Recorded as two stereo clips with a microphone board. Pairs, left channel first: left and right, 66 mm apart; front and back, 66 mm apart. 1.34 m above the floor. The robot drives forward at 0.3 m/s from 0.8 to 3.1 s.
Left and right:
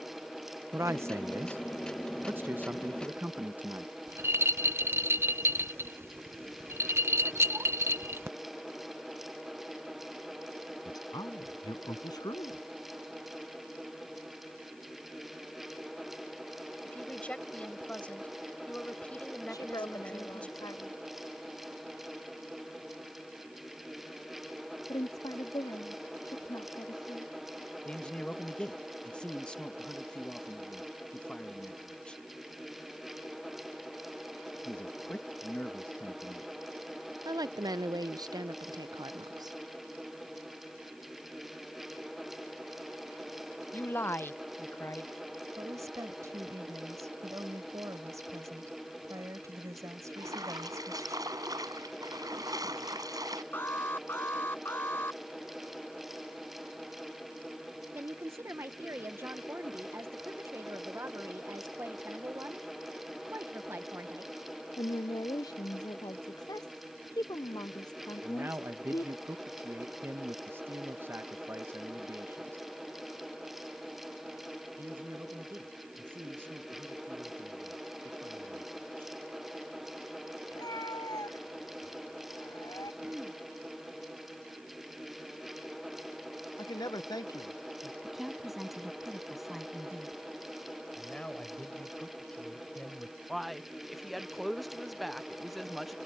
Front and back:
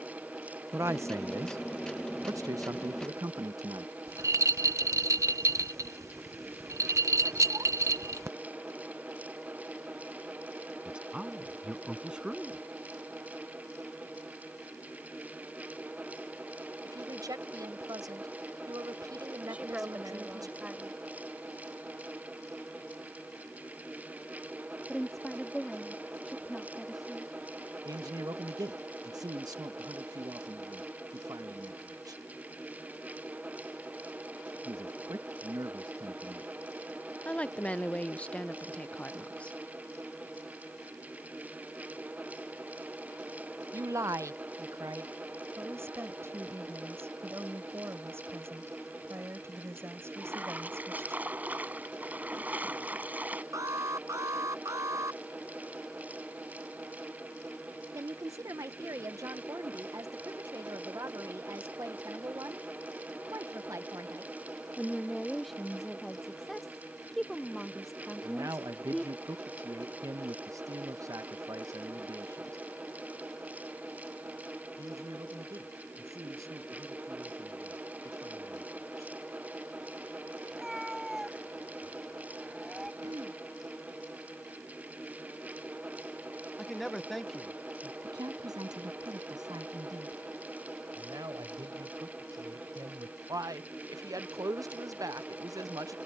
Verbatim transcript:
What I say is, let's do something for the company tonight. It's I, your Uncle Scrooge. You reject the unpleasant. You are repeating the mechanism of Julian's pattern. But in spite of the rain, she cannot fall asleep. The engineer opened the gate and seen smoke a hundred feet off in the wood. He fired in that direction. He's a quick, nervous temperament. I like the manly way you stand up and take hard knocks. You lie, he cried. But we spent two evenings with only four of us present prior to the disastrous events which... Then you consider my theory of John Hornby as the perpetrator of the robbery as quite a tenable one? Quite, replied Thorndyke. When your narrations have had success, keep a modest countenance. And now I bid you propitiate him with the steam of sacrifice and libations. The engineer opened the gate and seeing smoke a hundred feet off in the wood, he fired in that direction. I can never thank you. The camp presented a pitiful sight indeed. And now I bid you propitiate him with... Why, if he had clothes to his back, it was as much...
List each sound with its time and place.
0.7 s a man speaking: 135° right; by 3.9 s 155° right
4.1 s a rattle: 140° right
10.8 s a man speaking: 105° left
16.8 s a woman speaking: 160° left
19.5 s a woman speaking: 110° left
24.9 s a woman speaking: 85° left
27.9 s a man speaking: 165° left
34.6 s a man speaking: 155° left
37.2 s a woman speaking: 70° right
43.7 s a woman speaking: 145° left
45.6 s a woman speaking: 130° right
50.2 s a splash: 115° right
53.5 s an alarm: 145° left
57.9 s a woman speaking: 140° right
64.8 s a woman speaking: 90° left
68.2 s a man speaking: 145° right
74.8 s a man speaking: 150° right
80.5 s a cat meowing: 100° left
83.0 s throat clearing: 170° right
86.6 s a man speaking: 85° left
88.0 s a woman speaking: straight behind
91.0 s a man speaking: 165° left
93.3 s a man speaking: straight behind